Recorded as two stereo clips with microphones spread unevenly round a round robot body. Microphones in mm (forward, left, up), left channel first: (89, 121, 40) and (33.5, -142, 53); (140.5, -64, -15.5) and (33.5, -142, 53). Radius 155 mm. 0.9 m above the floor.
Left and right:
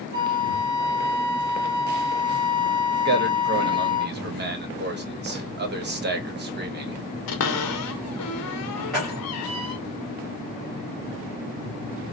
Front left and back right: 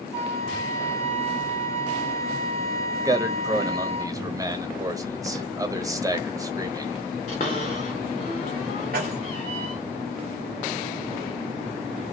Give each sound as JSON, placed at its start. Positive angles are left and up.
{"t": 0.1, "sound": "a flute", "azimuth_deg": 160, "distance_m": 3.0}
{"t": 3.0, "sound": "a man speaking", "azimuth_deg": -60, "distance_m": 1.4}
{"t": 7.3, "sound": "a cupboard door", "azimuth_deg": 115, "distance_m": 0.7}
{"t": 8.9, "sound": "keys jangling", "azimuth_deg": 165, "distance_m": 3.0}